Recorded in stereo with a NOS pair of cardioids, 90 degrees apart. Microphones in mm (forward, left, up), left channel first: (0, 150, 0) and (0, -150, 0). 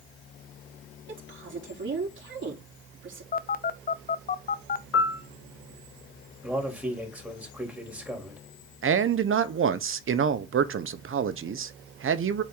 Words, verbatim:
It's positively uncanny. A lot of Phoenix was quickly discovered. And not once in all Bertram's apologies had he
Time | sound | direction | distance
1.1 | a woman speaking | 40° right | 4 m
3.3 | a phone buzzing | 30° left | 0.7 m
4.9 | a piano | 50° left | 1.1 m
6.4 | a man speaking | 5° right | 3.5 m
8.8 | a man speaking | 45° right | 1.1 m